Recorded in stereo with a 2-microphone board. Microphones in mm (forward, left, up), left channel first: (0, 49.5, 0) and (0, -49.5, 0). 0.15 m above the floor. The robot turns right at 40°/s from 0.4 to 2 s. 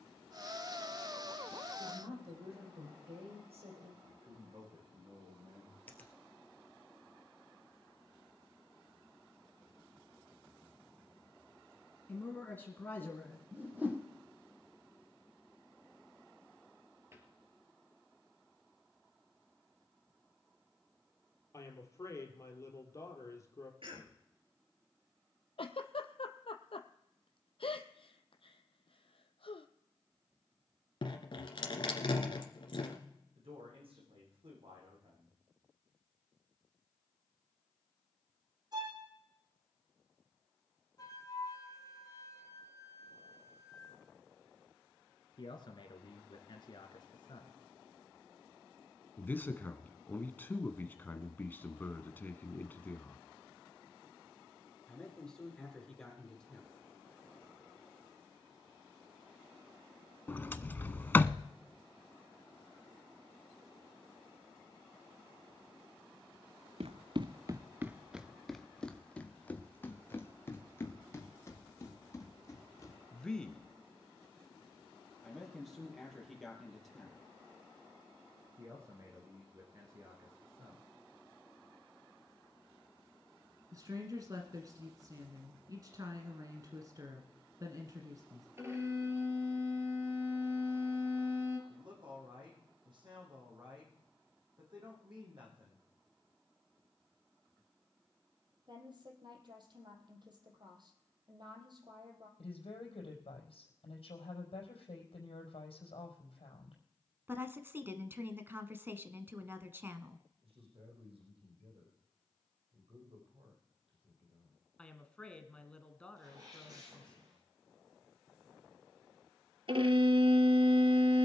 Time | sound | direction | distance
1.8 | a woman speaking | 80° right | 8.5 m
4.0 | a man speaking | 60° right (ahead or behind) | 8 m
5.9 | a finger snap | 15° left (ahead or behind) | 2 m
12.1 | a man speaking | 20° left (ahead or behind) | 1.9 m
13.5 | a whoosh | 15° right (ahead or behind) | 2 m
17.1 | a cupboard door | 25° right (ahead or behind) | 3.5 m
21.5 | a woman speaking | 30° left (ahead or behind) | 3 m
23.8 | a cough | 60° right (ahead or behind) | 3 m
25.6 | a giggle | 65° left (ahead or behind) | 1.2 m
31.0 | dripping | 55° left (ahead or behind) | 2 m
33.4 | a man speaking | 65° right (ahead or behind) | 8 m
38.7 | a violin | 45° right (ahead or behind) | 8.5 m
41.0 | a flute | 40° left (ahead or behind) | 3 m
45.4 | a man speaking | 50° left (ahead or behind) | 2 m
49.2 | a man speaking | 20° left (ahead or behind) | 1.2 m
54.9 | a man speaking | 10° left (ahead or behind) | 5.5 m
60.3 | a sliding door | 20° left (ahead or behind) | 0.5 m
66.8 | running footsteps | 75° right (ahead or behind) | 0.6 m
73.1 | a man speaking | 10° left (ahead or behind) | 1.2 m
75.2 | a man speaking | centre (ahead or behind) | 4 m
78.6 | a man speaking | 35° right (ahead or behind) | 2 m
83.7 | a woman speaking | 40° right (ahead or behind) | 1.4 m
88.6 | a violin | 25° right (ahead or behind) | 2.5 m
91.7 | a man speaking | 55° right (ahead or behind) | 5.5 m
98.7 | a woman speaking | 45° right (ahead or behind) | 4 m
102.4 | a woman speaking | 65° left (ahead or behind) | 4.5 m
107.3 | a woman speaking | 25° right (ahead or behind) | 1.1 m
110.4 | a man speaking | 70° right (ahead or behind) | 6.5 m
114.8 | a woman speaking | 10° left (ahead or behind) | 1.5 m
116.2 | a sneeze | 40° right (ahead or behind) | 7 m
119.7 | a violin | 65° right (ahead or behind) | 0.8 m